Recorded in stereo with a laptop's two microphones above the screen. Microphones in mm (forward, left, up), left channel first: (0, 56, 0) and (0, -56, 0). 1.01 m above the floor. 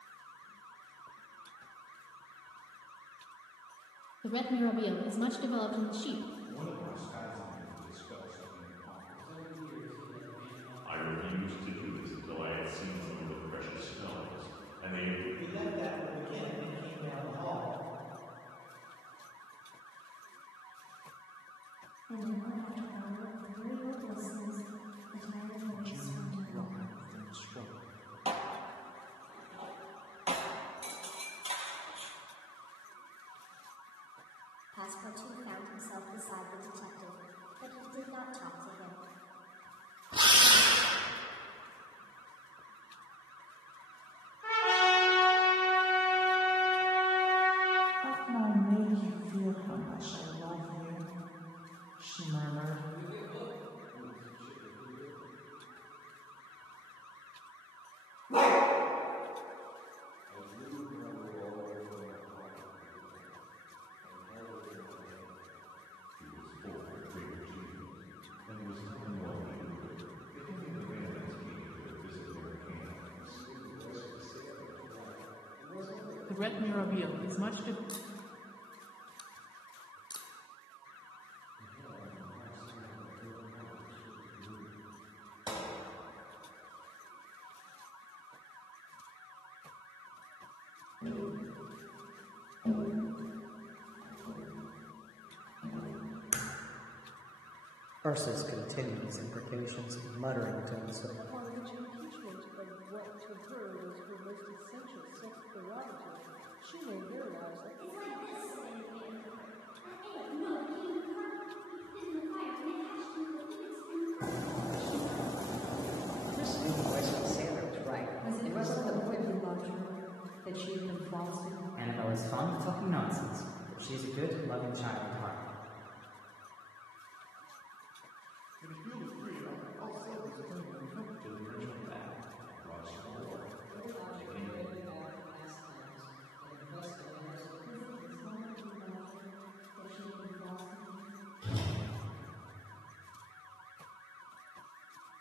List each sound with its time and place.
4.2 s a woman speaking: 50° left (ahead or behind), 0.6 m
6.5 s a man speaking: 25° left (ahead or behind), 1.3 m
9.1 s a man speaking: 25° left (ahead or behind), 1.9 m
10.8 s a man speaking: 60° right (ahead or behind), 2 m
15.4 s a man speaking: 60° right (ahead or behind), 2 m
22.1 s a woman speaking: 60° left (ahead or behind), 1.7 m
25.7 s a man speaking: 55° right (ahead or behind), 0.8 m
28.2 s dishes clattering: 65° right (ahead or behind), 0.7 m
34.7 s a woman speaking: 45° right (ahead or behind), 0.8 m
40.1 s a drill: 45° right (ahead or behind), 0.7 m
44.4 s a trumpet: 20° left (ahead or behind), 1.4 m
48.0 s a woman speaking: 15° right (ahead or behind), 0.9 m
52.9 s a man speaking: 55° left (ahead or behind), 3 m
58.3 s a dog barking: 70° left (ahead or behind), 2.5 m
60.3 s a man speaking: 85° left, 3.5 m
66.2 s a man speaking: 30° left (ahead or behind), 2.0 m
73.2 s a man speaking: 85° right, 2.5 m
76.3 s a woman speaking: 15° left (ahead or behind), 0.7 m
77.9 s a camera shutter: 40° left (ahead or behind), 0.7 m
81.6 s a man speaking: 15° left (ahead or behind), 3 m
85.5 s a gunshot: 45° right (ahead or behind), 2 m
91.0 s tapping: 65° left (ahead or behind), 2 m
96.3 s a crack: 75° right (ahead or behind), 0.6 m
98.0 s a man speaking: 25° right (ahead or behind), 0.7 m
101.2 s a woman speaking: 45° right (ahead or behind), 0.8 m
107.8 s a woman speaking: 15° left (ahead or behind), 3 m
114.2 s boiling: 30° left (ahead or behind), 0.9 m
116.4 s a man speaking: 10° right (ahead or behind), 1.5 m
118.2 s a woman speaking: 15° left (ahead or behind), 1.6 m
121.8 s a man speaking: 25° right (ahead or behind), 0.8 m
128.6 s a man speaking: 15° right (ahead or behind), 0.9 m
131.2 s a man speaking: 5° left (ahead or behind), 3 m
133.7 s a man speaking: 80° right, 2.5 m
137.7 s a woman speaking: 75° left (ahead or behind), 1.1 m
141.4 s a whoosh: 50° left (ahead or behind), 1.8 m